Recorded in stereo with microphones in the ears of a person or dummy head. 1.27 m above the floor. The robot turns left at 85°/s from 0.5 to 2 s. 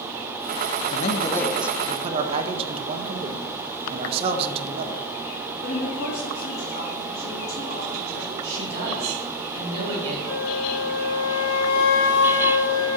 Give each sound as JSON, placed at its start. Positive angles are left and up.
{"t": 0.9, "sound": "a man speaking", "azimuth_deg": 50, "distance_m": 0.5}
{"t": 5.6, "sound": "a woman speaking", "side_deg": 60, "distance_m": 2.0}
{"t": 8.4, "sound": "a woman speaking", "side_deg": -25, "distance_m": 3.0}
{"t": 10.3, "sound": "a flute", "side_deg": 75, "distance_m": 0.6}